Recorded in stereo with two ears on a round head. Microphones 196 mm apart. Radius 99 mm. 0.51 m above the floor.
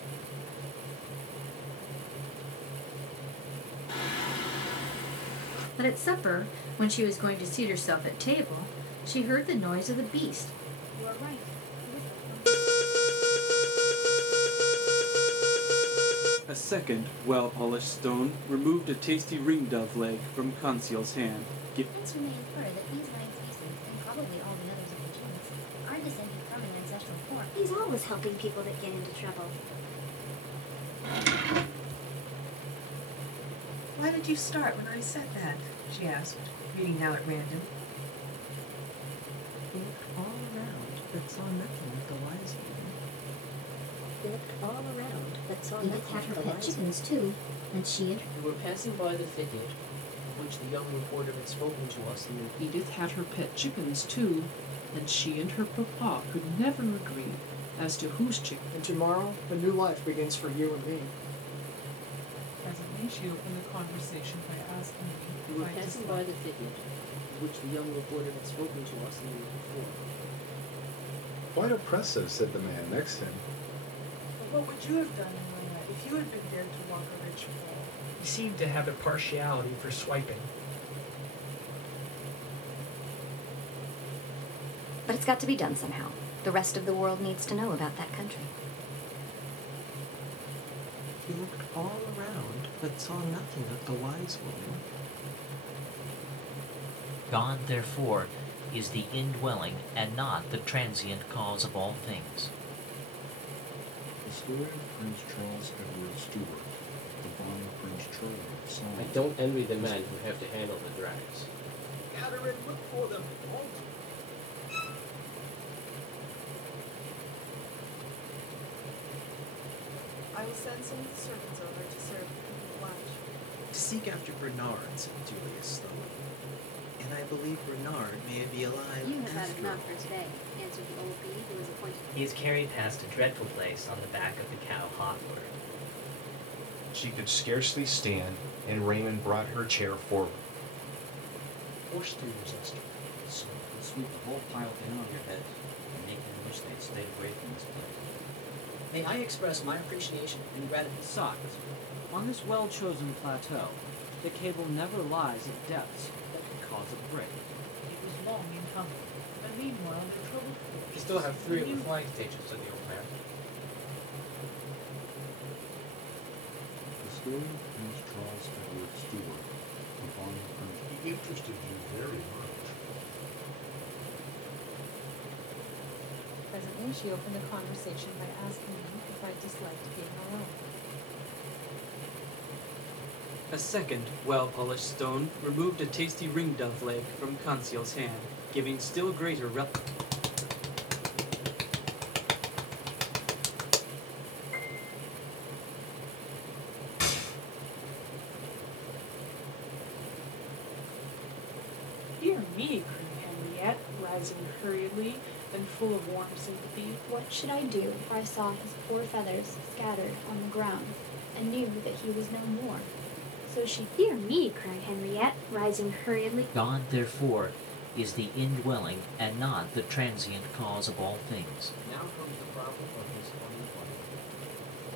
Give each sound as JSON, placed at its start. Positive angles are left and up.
{"t": 3.9, "sound": "singing", "side_deg": 25, "distance_m": 1.3}
{"t": 5.8, "sound": "a woman speaking", "side_deg": 50, "distance_m": 1.2}
{"t": 10.9, "sound": "a woman speaking", "side_deg": 35, "distance_m": 2.5}
{"t": 12.5, "sound": "an alarm", "side_deg": 30, "distance_m": 1.5}
{"t": 16.5, "sound": "a man speaking", "side_deg": -10, "distance_m": 0.8}
{"t": 21.9, "sound": "a woman speaking", "side_deg": 50, "distance_m": 2.5}
{"t": 27.6, "sound": "a woman speaking", "side_deg": 40, "distance_m": 2.0}
{"t": 31.0, "sound": "a drawer", "side_deg": -55, "distance_m": 0.6}
{"t": 34.0, "sound": "a woman speaking", "side_deg": 40, "distance_m": 3.0}
{"t": 39.7, "sound": "a woman speaking", "side_deg": 60, "distance_m": 1.8}
{"t": 44.2, "sound": "a woman speaking", "side_deg": 25, "distance_m": 1.6}
{"t": 45.8, "sound": "a woman speaking", "side_deg": 10, "distance_m": 2.0}
{"t": 48.4, "sound": "a woman speaking", "side_deg": 20, "distance_m": 2.5}
{"t": 52.6, "sound": "a woman speaking", "side_deg": 30, "distance_m": 1.2}
{"t": 58.7, "sound": "a woman speaking", "side_deg": 15, "distance_m": 1.2}
{"t": 62.6, "sound": "a woman speaking", "side_deg": 30, "distance_m": 4.0}
{"t": 65.5, "sound": "a woman speaking", "side_deg": 5, "distance_m": 1.1}
{"t": 71.6, "sound": "a man speaking", "side_deg": 30, "distance_m": 1.6}
{"t": 74.4, "sound": "a woman speaking", "side_deg": 50, "distance_m": 2.0}
{"t": 78.2, "sound": "a man speaking", "side_deg": 45, "distance_m": 1.6}
{"t": 85.1, "sound": "a woman speaking", "side_deg": 5, "distance_m": 1.1}
{"t": 91.3, "sound": "a woman speaking", "side_deg": 0, "distance_m": 1.6}
{"t": 97.3, "sound": "a man speaking", "side_deg": 5, "distance_m": 1.5}
{"t": 104.2, "sound": "a man speaking", "side_deg": 40, "distance_m": 1.2}
{"t": 109.0, "sound": "a man speaking", "side_deg": 15, "distance_m": 1.4}
{"t": 112.1, "sound": "a man speaking", "side_deg": 45, "distance_m": 1.3}
{"t": 114.7, "sound": "a violin", "side_deg": 0, "distance_m": 2.5}
{"t": 120.3, "sound": "a woman speaking", "side_deg": 10, "distance_m": 1.6}
{"t": 123.7, "sound": "a man speaking", "side_deg": 45, "distance_m": 1.2}
{"t": 129.0, "sound": "a woman speaking", "side_deg": 15, "distance_m": 0.9}
{"t": 132.2, "sound": "a man speaking", "side_deg": 40, "distance_m": 2.5}
{"t": 136.9, "sound": "a man speaking", "side_deg": -20, "distance_m": 1.3}
{"t": 141.9, "sound": "a man speaking", "side_deg": 30, "distance_m": 2.0}
{"t": 143.7, "sound": "a man speaking", "side_deg": 15, "distance_m": 2.5}
{"t": 148.9, "sound": "a man speaking", "side_deg": 30, "distance_m": 2.0}
{"t": 151.0, "sound": "a man speaking", "side_deg": 30, "distance_m": 0.8}
{"t": 157.9, "sound": "a woman speaking", "side_deg": 45, "distance_m": 2.5}
{"t": 160.9, "sound": "a man speaking", "side_deg": 15, "distance_m": 2.5}
{"t": 167.0, "sound": "a man speaking", "side_deg": 15, "distance_m": 0.7}
{"t": 170.9, "sound": "a man speaking", "side_deg": -25, "distance_m": 1.4}
{"t": 176.5, "sound": "a woman speaking", "side_deg": 20, "distance_m": 1.6}
{"t": 183.5, "sound": "a man speaking", "side_deg": 5, "distance_m": 1.5}
{"t": 189.7, "sound": "a clap", "side_deg": 0, "distance_m": 1.3}
{"t": 194.5, "sound": "a piano", "side_deg": 55, "distance_m": 1.7}
{"t": 197.0, "sound": "a gunshot", "side_deg": 45, "distance_m": 1.4}
{"t": 202.2, "sound": "a woman speaking", "side_deg": 30, "distance_m": 1.8}
{"t": 207.1, "sound": "a woman speaking", "side_deg": 30, "distance_m": 1.5}
{"t": 214.0, "sound": "a woman speaking", "side_deg": 0, "distance_m": 1.3}
{"t": 216.5, "sound": "a man speaking", "side_deg": 25, "distance_m": 3.0}
{"t": 221.8, "sound": "a man speaking", "side_deg": 25, "distance_m": 2.5}